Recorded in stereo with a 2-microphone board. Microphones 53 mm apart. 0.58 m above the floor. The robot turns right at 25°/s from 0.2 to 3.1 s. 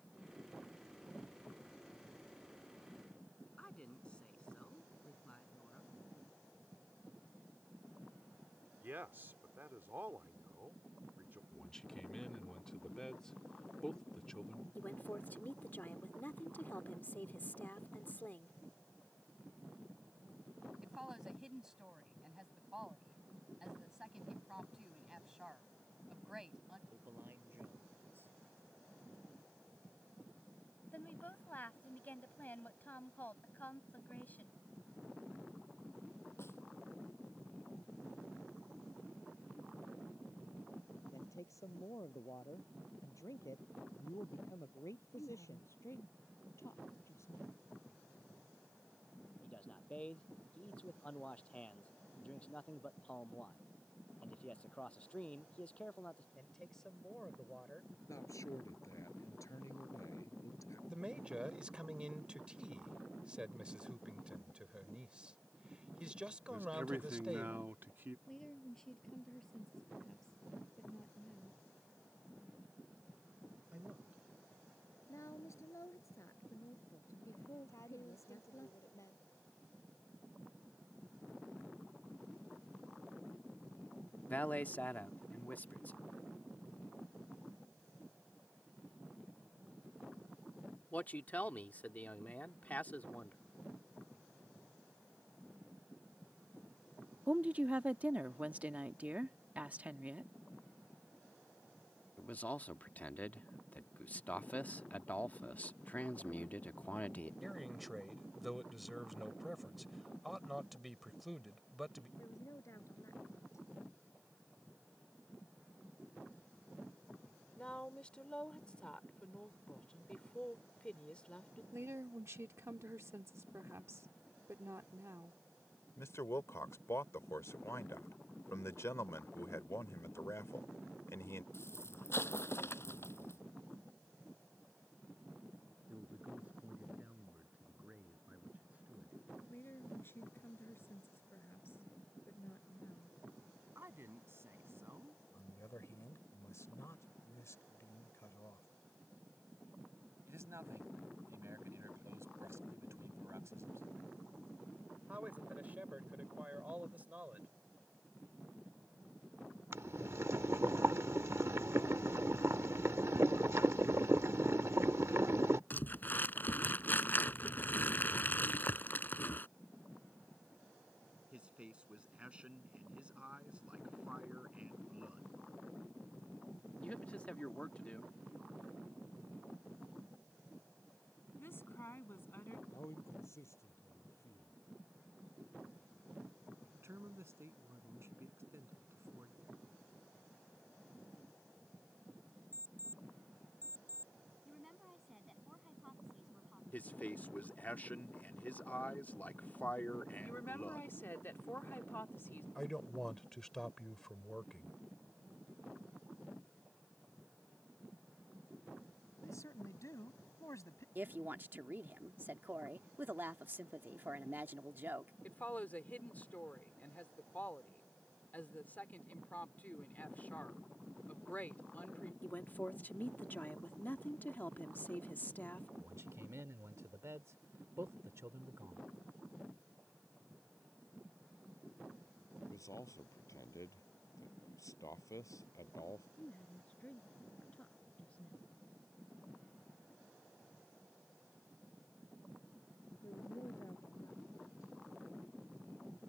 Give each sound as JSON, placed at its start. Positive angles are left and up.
{"t": 3.6, "sound": "a woman speaking", "side_deg": 20}
{"t": 8.8, "sound": "a man speaking", "side_deg": -40}
{"t": 11.5, "sound": "a man speaking", "side_deg": 10}
{"t": 14.8, "sound": "a woman speaking", "side_deg": 35}
{"t": 20.8, "sound": "a woman speaking", "side_deg": -10}
{"t": 26.9, "sound": "a man speaking", "side_deg": -45}
{"t": 30.9, "sound": "a woman speaking", "side_deg": 35}
{"t": 36.4, "sound": "a snare drum", "side_deg": 50}
{"t": 41.1, "sound": "a man speaking", "side_deg": 75}
{"t": 45.2, "sound": "a woman speaking", "side_deg": 55}
{"t": 49.4, "sound": "a man speaking", "side_deg": 25}
{"t": 56.4, "sound": "a man speaking", "side_deg": 10}
{"t": 58.1, "sound": "a man speaking", "side_deg": 85}
{"t": 60.9, "sound": "a man speaking", "side_deg": -20}
{"t": 66.5, "sound": "a man speaking", "side_deg": -40}
{"t": 68.3, "sound": "a woman speaking", "side_deg": 10}
{"t": 73.7, "sound": "a man speaking", "side_deg": -30}
{"t": 75.1, "sound": "a woman speaking", "side_deg": 70}
{"t": 77.7, "sound": "a woman speaking", "side_deg": 70}
{"t": 84.3, "sound": "a man speaking", "side_deg": 35}
{"t": 90.9, "sound": "a man speaking", "side_deg": 30}
{"t": 97.3, "sound": "a woman speaking", "side_deg": -30}
{"t": 102.2, "sound": "a man speaking", "side_deg": 30}
{"t": 107.4, "sound": "a man speaking", "side_deg": 0}
{"t": 112.2, "sound": "a woman speaking", "side_deg": 70}
{"t": 117.6, "sound": "a woman speaking", "side_deg": 20}
{"t": 121.7, "sound": "a woman speaking", "side_deg": -55}
{"t": 126.0, "sound": "a man speaking", "side_deg": 60}
{"t": 131.5, "sound": "an explosion", "side_deg": 50}
{"t": 135.9, "sound": "a man speaking", "side_deg": -30}
{"t": 139.5, "sound": "a woman speaking", "side_deg": 45}
{"t": 143.8, "sound": "a woman speaking", "side_deg": -50}
{"t": 145.3, "sound": "a man speaking", "side_deg": 65}
{"t": 150.3, "sound": "a man speaking", "side_deg": -60}
{"t": 155.1, "sound": "a man speaking", "side_deg": -30}
{"t": 159.7, "sound": "boiling", "side_deg": -55}
{"t": 165.7, "sound": "crumpling", "side_deg": 35}
{"t": 171.3, "sound": "a man speaking", "side_deg": -20}
{"t": 176.8, "sound": "a man speaking", "side_deg": 25}
{"t": 181.4, "sound": "a woman speaking", "side_deg": 45}
{"t": 182.7, "sound": "a man speaking", "side_deg": 60}
{"t": 186.7, "sound": "a man speaking", "side_deg": -55}
{"t": 192.5, "sound": "an alarm clock", "side_deg": 30}
{"t": 194.4, "sound": "a woman speaking", "side_deg": -5}
{"t": 196.7, "sound": "a man speaking", "side_deg": 30}
{"t": 200.2, "sound": "a woman speaking", "side_deg": 45}
{"t": 202.6, "sound": "a man speaking", "side_deg": 10}
{"t": 209.2, "sound": "a man speaking", "side_deg": 70}
{"t": 210.9, "sound": "a woman speaking", "side_deg": -40}
{"t": 215.2, "sound": "a woman speaking", "side_deg": 30}
{"t": 222.2, "sound": "a woman speaking", "side_deg": 35}
{"t": 225.8, "sound": "a man speaking", "side_deg": -60}
{"t": 232.4, "sound": "a man speaking", "side_deg": 85}
{"t": 236.2, "sound": "a woman speaking", "side_deg": 25}
{"t": 243.0, "sound": "a woman speaking", "side_deg": 80}